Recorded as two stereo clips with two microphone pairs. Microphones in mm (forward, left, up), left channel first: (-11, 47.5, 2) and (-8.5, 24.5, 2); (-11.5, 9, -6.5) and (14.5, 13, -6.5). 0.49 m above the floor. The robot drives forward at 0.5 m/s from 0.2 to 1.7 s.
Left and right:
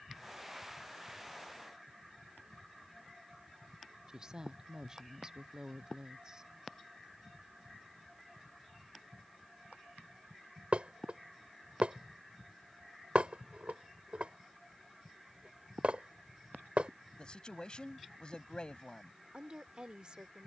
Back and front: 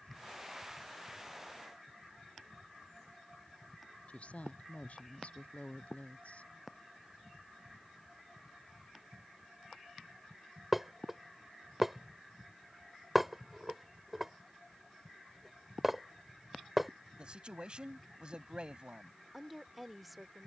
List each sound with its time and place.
4.1 s a woman speaking: 140° right
10.7 s dishes clattering: 75° right
17.2 s a man speaking: 55° left
19.3 s a woman speaking: 75° right